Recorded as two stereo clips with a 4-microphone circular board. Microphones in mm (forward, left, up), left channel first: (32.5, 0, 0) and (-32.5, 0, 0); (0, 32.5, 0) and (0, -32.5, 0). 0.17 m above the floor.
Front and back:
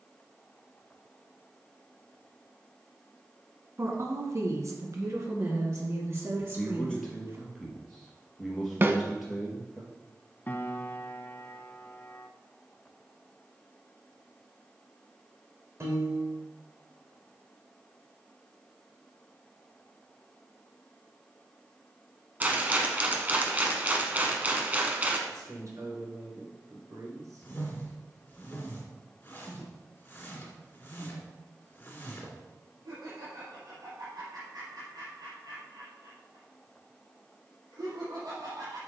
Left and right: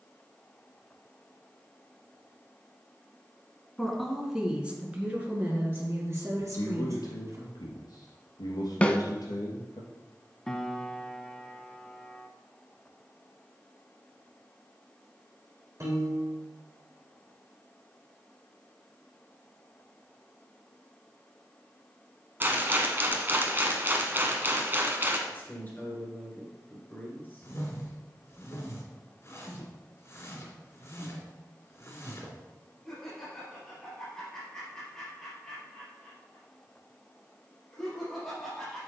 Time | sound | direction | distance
3.8 | a woman speaking | 175° left | 1.5 m
6.4 | a man speaking | 90° left | 3 m
8.8 | a snare drum | 150° left | 0.7 m
10.5 | a piano | 15° left | 0.6 m
15.8 | a piano | 135° right | 3 m
22.4 | a rattle | 130° right | 1.3 m
25.3 | a man speaking | 155° left | 3.5 m
27.4 | a whoosh | 55° left | 2.5 m
32.9 | laughter | 175° left | 3.5 m